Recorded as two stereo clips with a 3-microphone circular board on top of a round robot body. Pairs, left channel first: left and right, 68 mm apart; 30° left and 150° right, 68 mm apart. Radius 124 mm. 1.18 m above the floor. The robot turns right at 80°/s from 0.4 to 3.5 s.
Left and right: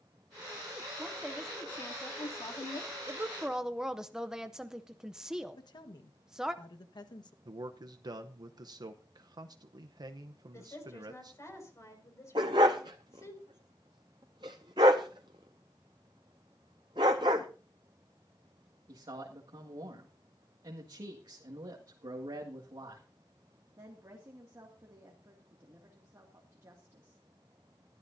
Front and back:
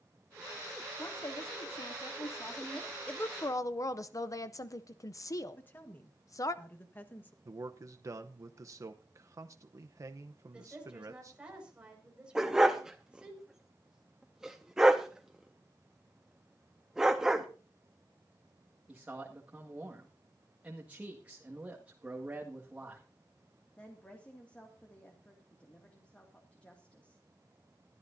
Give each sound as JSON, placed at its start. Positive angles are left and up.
{"t": 1.0, "sound": "a woman speaking", "azimuth_deg": -30, "distance_m": 2.5}
{"t": 3.1, "sound": "a woman speaking", "azimuth_deg": -45, "distance_m": 0.6}
{"t": 5.5, "sound": "a woman speaking", "azimuth_deg": 90, "distance_m": 1.4}
{"t": 7.5, "sound": "a man speaking", "azimuth_deg": -105, "distance_m": 0.8}
{"t": 10.5, "sound": "a woman speaking", "azimuth_deg": 135, "distance_m": 5.5}
{"t": 12.3, "sound": "a dog barking", "azimuth_deg": -70, "distance_m": 0.7}
{"t": 18.9, "sound": "a man speaking", "azimuth_deg": -80, "distance_m": 1.9}
{"t": 23.8, "sound": "a woman speaking", "azimuth_deg": -40, "distance_m": 2.0}